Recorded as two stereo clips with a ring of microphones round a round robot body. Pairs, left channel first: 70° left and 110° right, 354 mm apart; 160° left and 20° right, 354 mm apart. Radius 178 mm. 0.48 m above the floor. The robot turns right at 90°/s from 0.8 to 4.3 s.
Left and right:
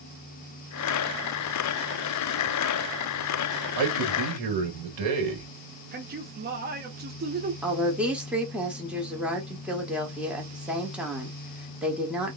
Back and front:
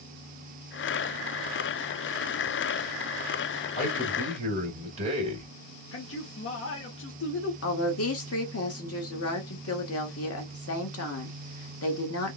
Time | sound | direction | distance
3.8 | a man speaking | 145° right | 2.5 m
5.9 | a man speaking | 165° right | 0.9 m
7.6 | a woman speaking | 165° left | 1.5 m